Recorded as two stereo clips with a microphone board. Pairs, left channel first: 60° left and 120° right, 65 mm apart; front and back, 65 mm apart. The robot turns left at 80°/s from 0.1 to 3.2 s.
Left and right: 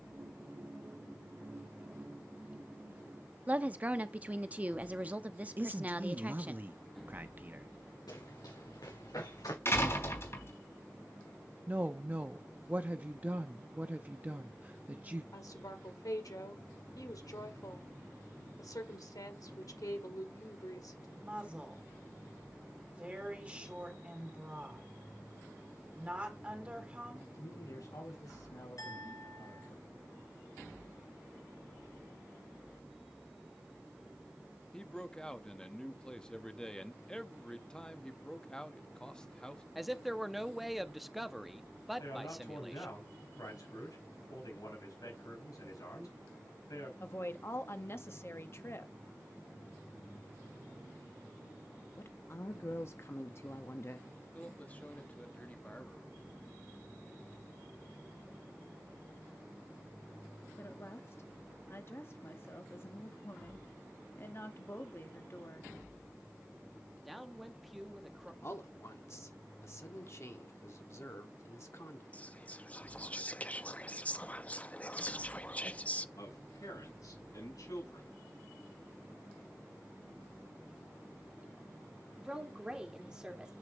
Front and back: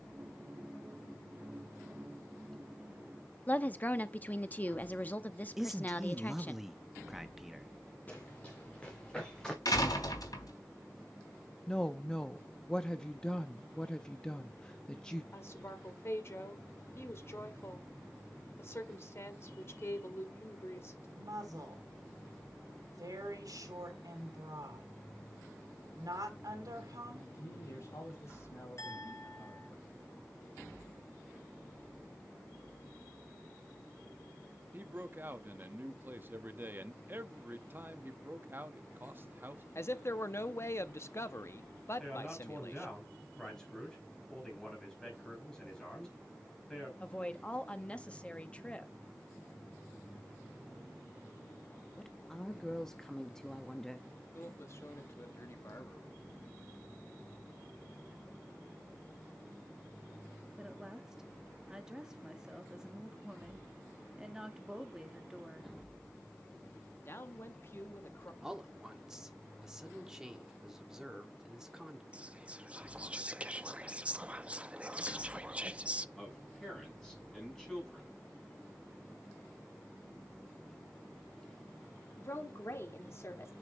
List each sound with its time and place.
3.5 s a woman speaking: 60° right, 0.8 m
5.6 s a man speaking: 100° right, 0.8 m
8.1 s running footsteps: 60° left, 3.5 m; by 9.6 s 80° left, 4 m
9.7 s a door slam: 15° left, 3.5 m
11.7 s a woman speaking: 70° right, 0.7 m
15.3 s a woman speaking: 45° left, 1.9 m
21.2 s a woman speaking: 175° left, 2.5 m
27.3 s a man speaking: 40° left, 5 m
28.8 s a clink: 45° left, 6.5 m
34.7 s a man speaking: 135° left, 0.8 m
39.8 s a man speaking: 30° right, 0.6 m
42.0 s a man speaking: 80° left, 4 m
47.0 s a woman speaking: 60° left, 1.0 m
52.0 s a woman speaking: 75° left, 0.5 m
54.4 s a man speaking: 5° left, 1.3 m
60.6 s a woman speaking: 100° left, 1.2 m
67.0 s a man speaking: 30° right, 1.3 m
68.4 s a man speaking: 100° left, 1.6 m
72.1 s whispering: 120° left, 0.5 m
76.2 s a man speaking: 80° left, 5.5 m
82.2 s a woman speaking: 40° right, 2 m